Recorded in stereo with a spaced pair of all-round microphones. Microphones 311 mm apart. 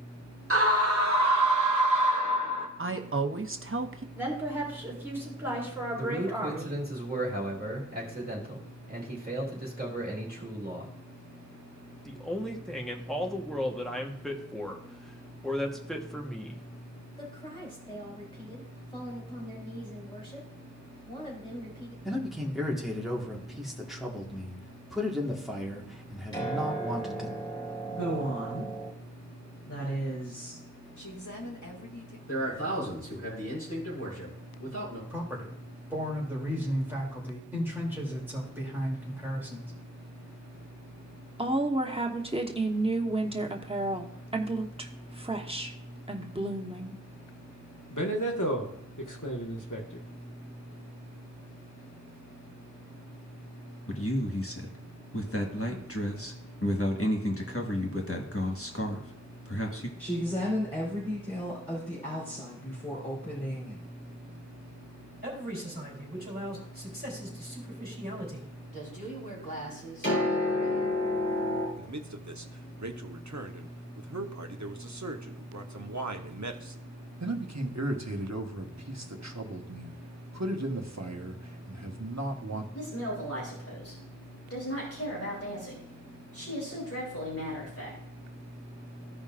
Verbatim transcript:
I always tell people. Then perhaps a few supplies for our brave army. The rude coincidences were, however, accidental, and he failed to discover any true law. The only thing in all the world that I am fit for, or that's fit for me. The Christ, they all repeated, falling upon their knees in worship. One of them repeated. Then I became irritated over a piece that troubled me, put it in the fire, and have not wanted to go on. That is... She examined every detail. There are thousands who have the instinct of worship without no property. Born of the reasoning faculty, entrenches itself behind comparisons. All were habited in new winter apparel and looked fresh and blooming. Benedetto! Exclaimed the inspector. But you, he said, with that light dress, and without anything to cover you but that gauze scarf, perhaps you... She examined every detail of the outside before opening. Every society which allows successes to superficiality. Does Julie wear glasses? In the midst of this, Rachel returned, and with her party there was a surgeon who brought some wine and medicine. Then I became irritated over a piece that troubled me, put it in the fire, and have not wanted... Miss Melville, I suppose, does not care about dancing. She is so dreadfully matter-of-fact.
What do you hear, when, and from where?
0.5 s a scream: 45° right (ahead or behind), 1.1 m; by 2.7 s 70° right (ahead or behind), 1.1 m
2.8 s a woman speaking: 40° right (ahead or behind), 0.8 m
4.2 s a woman speaking: 5° right (ahead or behind), 3 m
6.0 s a man speaking: 30° right (ahead or behind), 2.5 m
12.1 s a man speaking: centre (ahead or behind), 1.1 m
17.2 s a woman speaking: 15° left (ahead or behind), 3 m
22.1 s a man speaking: centre (ahead or behind), 1.5 m
26.3 s a piano: 15° left (ahead or behind), 4 m
27.9 s a woman speaking: 50° left (ahead or behind), 2.5 m
31.0 s a woman speaking: 65° left (ahead or behind), 2.0 m
32.3 s a man speaking: 45° left (ahead or behind), 5 m
35.1 s a man speaking: 5° right (ahead or behind), 2.5 m
41.4 s a woman speaking: 20° right (ahead or behind), 1.0 m
47.9 s a man speaking: 75° left (ahead or behind), 1.5 m
53.9 s a man speaking: 45° left (ahead or behind), 1.4 m
60.0 s a woman speaking: 20° left (ahead or behind), 3 m
65.2 s a man speaking: 30° right (ahead or behind), 3.5 m
68.7 s a woman speaking: 25° left (ahead or behind), 4 m
70.0 s a piano: 40° left (ahead or behind), 4.5 m
71.8 s a man speaking: 60° right (ahead or behind), 0.9 m
77.2 s a man speaking: 55° right (ahead or behind), 1.2 m
82.7 s a woman speaking: 50° left (ahead or behind), 3.5 m